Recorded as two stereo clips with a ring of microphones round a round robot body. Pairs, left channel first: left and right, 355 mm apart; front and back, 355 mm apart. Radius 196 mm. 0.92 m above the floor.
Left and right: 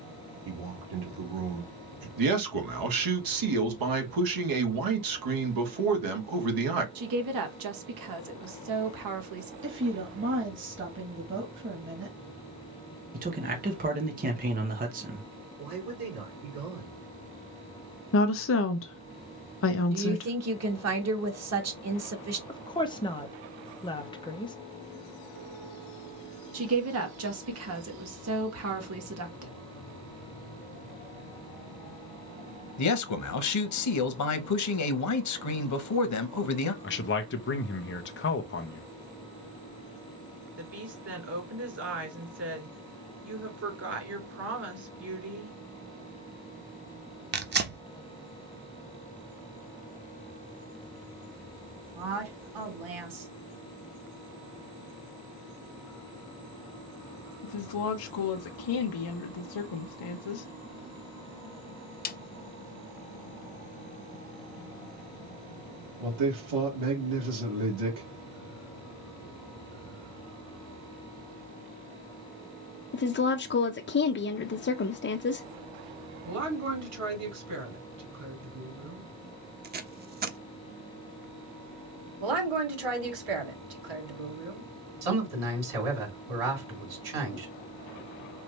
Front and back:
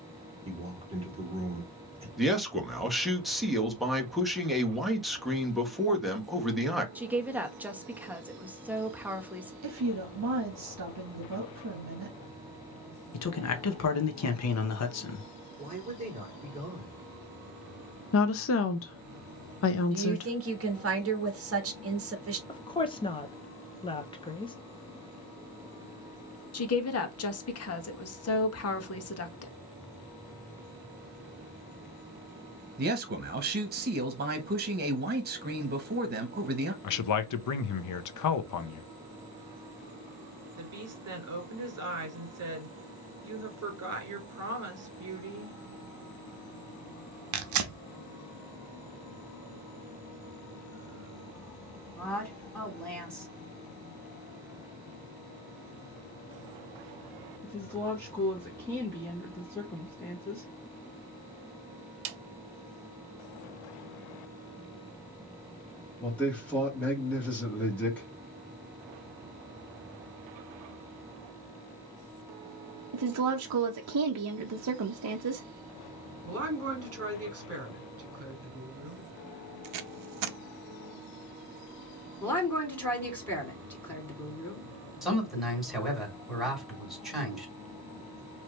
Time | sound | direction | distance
0.5 | a man speaking | 105° right | 2.5 m
2.2 | a man speaking | 90° right | 1.5 m
7.0 | a woman speaking | 95° right | 1.3 m
9.6 | a woman speaking | 145° right | 1.7 m
13.1 | a man speaking | 30° right | 1.1 m
15.6 | a man speaking | 110° right | 2.5 m
18.1 | a woman speaking | 45° left | 0.6 m
19.9 | a woman speaking | 130° right | 1.5 m
22.5 | a woman speaking | 45° left | 0.7 m
26.5 | a woman speaking | 45° right | 1.4 m
32.8 | a man speaking | 120° left | 1.0 m
36.8 | a man speaking | 35° left | 0.6 m
40.6 | a woman speaking | 135° right | 2.5 m
47.3 | tearing paper | 150° right | 1.0 m
52.0 | a woman speaking | 85° right | 3.5 m
57.4 | a woman speaking | 85° left | 0.6 m
62.0 | a snare drum | 150° left | 0.6 m
66.0 | a man speaking | 85° right | 1.9 m
72.9 | a woman speaking | 145° left | 0.6 m
76.2 | a woman speaking | 130° right | 3 m
79.6 | tape being pulled | 155° right | 0.8 m
82.2 | a woman speaking | 85° right | 3 m
85.0 | a man speaking | 90° right | 3 m